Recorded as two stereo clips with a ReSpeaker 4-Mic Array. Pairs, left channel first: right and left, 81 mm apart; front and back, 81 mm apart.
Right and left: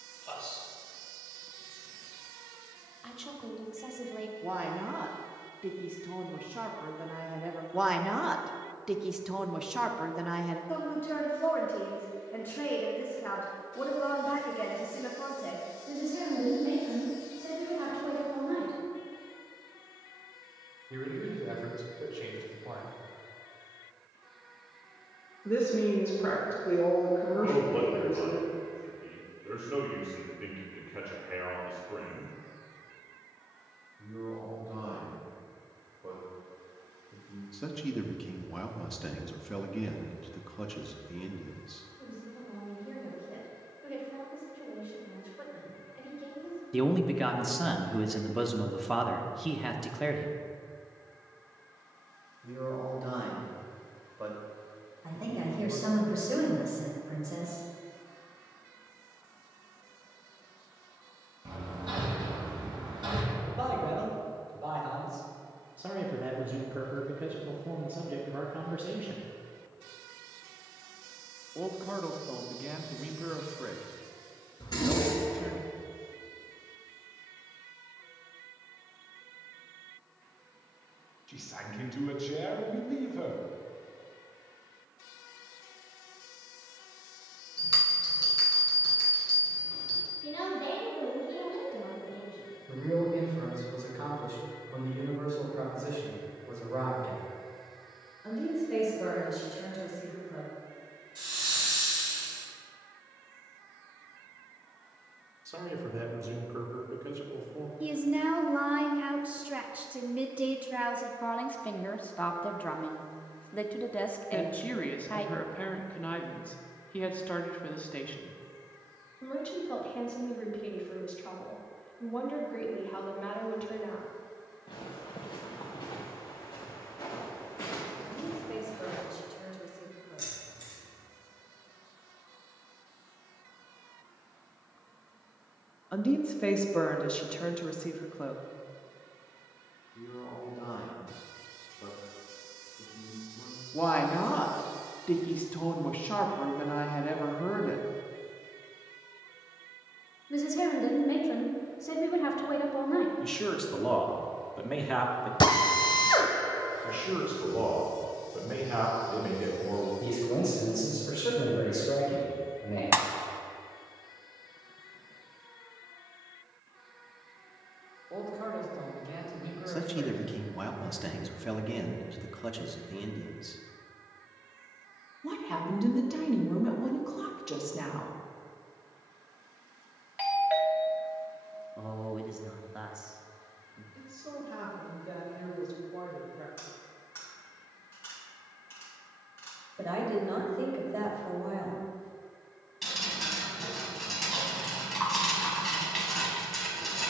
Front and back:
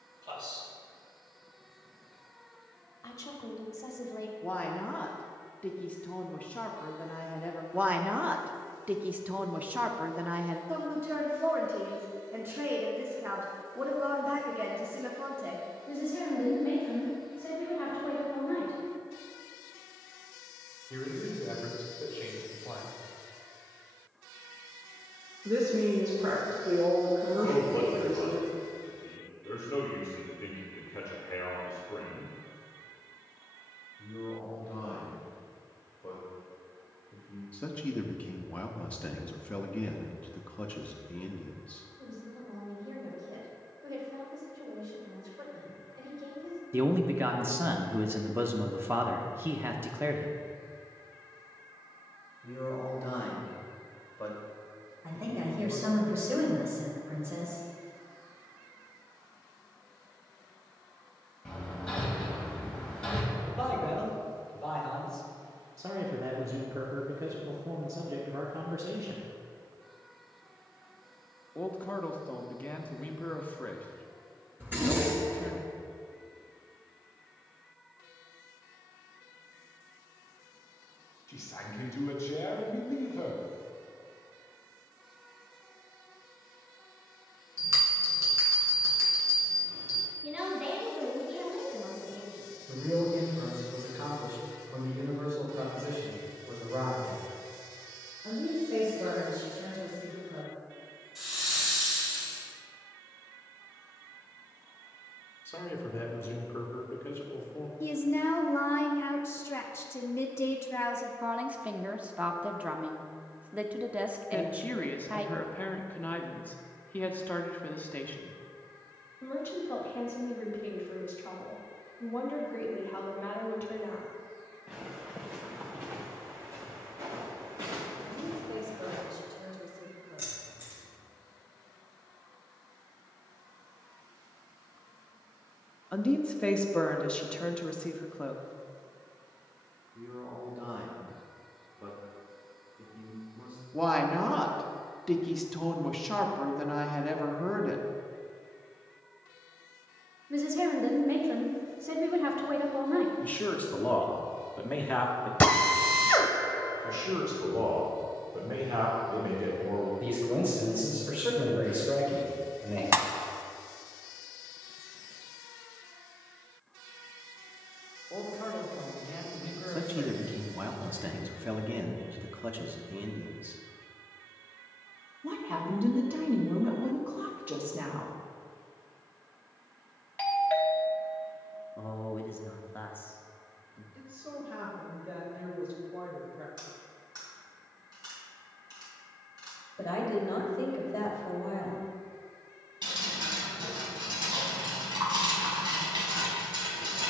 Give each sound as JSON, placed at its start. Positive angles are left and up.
{"t": 0.2, "sound": "a man speaking", "azimuth_deg": -165, "distance_m": 2.5}
{"t": 3.0, "sound": "a woman speaking", "azimuth_deg": 10, "distance_m": 1.2}
{"t": 4.4, "sound": "a woman speaking", "azimuth_deg": 50, "distance_m": 0.7}
{"t": 7.7, "sound": "a woman speaking", "azimuth_deg": 160, "distance_m": 0.6}
{"t": 10.7, "sound": "a woman speaking", "azimuth_deg": -140, "distance_m": 1.1}
{"t": 15.9, "sound": "a woman speaking", "azimuth_deg": 60, "distance_m": 2.5}
{"t": 20.9, "sound": "a man speaking", "azimuth_deg": 65, "distance_m": 2.0}
{"t": 25.4, "sound": "a woman speaking", "azimuth_deg": -145, "distance_m": 1.3}
{"t": 27.4, "sound": "a man speaking", "azimuth_deg": 40, "distance_m": 1.4}
{"t": 34.0, "sound": "a man speaking", "azimuth_deg": 50, "distance_m": 2.0}
{"t": 37.5, "sound": "a man speaking", "azimuth_deg": -10, "distance_m": 0.6}
{"t": 42.0, "sound": "a woman speaking", "azimuth_deg": 155, "distance_m": 3.0}
{"t": 46.7, "sound": "a man speaking", "azimuth_deg": 180, "distance_m": 0.7}
{"t": 52.4, "sound": "a man speaking", "azimuth_deg": 55, "distance_m": 2.5}
{"t": 55.0, "sound": "a woman speaking", "azimuth_deg": 125, "distance_m": 3.0}
{"t": 61.5, "sound": "hammering", "azimuth_deg": 80, "distance_m": 2.0}
{"t": 63.5, "sound": "a man speaking", "azimuth_deg": 80, "distance_m": 2.0}
{"t": 65.8, "sound": "a man speaking", "azimuth_deg": 150, "distance_m": 0.9}
{"t": 71.5, "sound": "a man speaking", "azimuth_deg": 20, "distance_m": 0.7}
{"t": 74.6, "sound": "a zipper", "azimuth_deg": -115, "distance_m": 1.9}
{"t": 81.3, "sound": "a man speaking", "azimuth_deg": 5, "distance_m": 1.4}
{"t": 87.6, "sound": "a bell", "azimuth_deg": 125, "distance_m": 3.0}
{"t": 90.2, "sound": "a woman speaking", "azimuth_deg": -105, "distance_m": 2.5}
{"t": 92.7, "sound": "a man speaking", "azimuth_deg": 130, "distance_m": 3.0}
{"t": 98.2, "sound": "a woman speaking", "azimuth_deg": 180, "distance_m": 2.5}
{"t": 101.2, "sound": "a hiss", "azimuth_deg": 95, "distance_m": 3.0}
{"t": 105.5, "sound": "a man speaking", "azimuth_deg": 50, "distance_m": 1.2}
{"t": 107.8, "sound": "a woman speaking", "azimuth_deg": 30, "distance_m": 0.8}
{"t": 111.2, "sound": "a woman speaking", "azimuth_deg": -130, "distance_m": 0.7}
{"t": 114.3, "sound": "a woman speaking", "azimuth_deg": -40, "distance_m": 0.7}
{"t": 119.2, "sound": "a woman speaking", "azimuth_deg": -30, "distance_m": 1.3}
{"t": 124.7, "sound": "footsteps", "azimuth_deg": -105, "distance_m": 2.5}
{"t": 128.0, "sound": "a woman speaking", "azimuth_deg": 170, "distance_m": 1.5}
{"t": 130.2, "sound": "keys jangling", "azimuth_deg": 120, "distance_m": 3.0}
{"t": 135.9, "sound": "a woman speaking", "azimuth_deg": -45, "distance_m": 0.6}
{"t": 139.9, "sound": "a man speaking", "azimuth_deg": -115, "distance_m": 1.2}
{"t": 143.7, "sound": "a woman speaking", "azimuth_deg": -85, "distance_m": 0.8}
{"t": 150.3, "sound": "a woman speaking", "azimuth_deg": -130, "distance_m": 1.2}
{"t": 153.2, "sound": "a man speaking", "azimuth_deg": -15, "distance_m": 0.9}
{"t": 155.4, "sound": "a drill", "azimuth_deg": -70, "distance_m": 1.0}
{"t": 156.8, "sound": "a man speaking", "azimuth_deg": 150, "distance_m": 1.4}
{"t": 160.0, "sound": "a man speaking", "azimuth_deg": -115, "distance_m": 2.0}
{"t": 162.9, "sound": "a pop", "azimuth_deg": 135, "distance_m": 0.5}
{"t": 168.1, "sound": "a man speaking", "azimuth_deg": 80, "distance_m": 1.8}
{"t": 169.7, "sound": "a man speaking", "azimuth_deg": 180, "distance_m": 0.8}
{"t": 175.2, "sound": "a woman speaking", "azimuth_deg": 170, "distance_m": 1.2}
{"t": 180.2, "sound": "a doorbell", "azimuth_deg": 45, "distance_m": 1.3}
{"t": 181.8, "sound": "a man speaking", "azimuth_deg": 20, "distance_m": 0.7}
{"t": 183.9, "sound": "a woman speaking", "azimuth_deg": 115, "distance_m": 2.0}
{"t": 186.6, "sound": "cutlery clinking", "azimuth_deg": -150, "distance_m": 3.0}
{"t": 189.8, "sound": "a woman speaking", "azimuth_deg": 45, "distance_m": 2.0}
{"t": 192.8, "sound": "dripping", "azimuth_deg": -175, "distance_m": 1.9}